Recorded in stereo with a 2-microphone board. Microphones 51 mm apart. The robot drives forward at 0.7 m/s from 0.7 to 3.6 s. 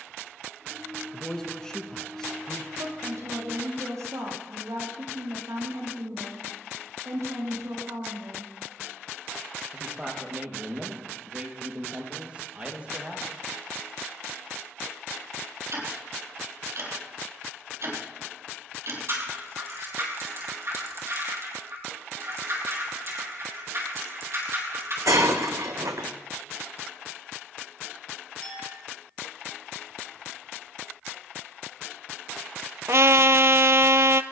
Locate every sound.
1.1 s a man speaking: 10° left (ahead or behind), 1.3 m
2.8 s a woman speaking: 75° right (ahead or behind), 5 m
9.7 s a man speaking: 25° right (ahead or behind), 3 m
15.7 s ticking: 65° right (ahead or behind), 4 m
19.1 s a rattle: 55° right (ahead or behind), 3.5 m
25.1 s breaking glass: 85° right, 1.6 m
28.4 s a clink: 15° left (ahead or behind), 9 m
32.9 s a trumpet: 60° right (ahead or behind), 0.5 m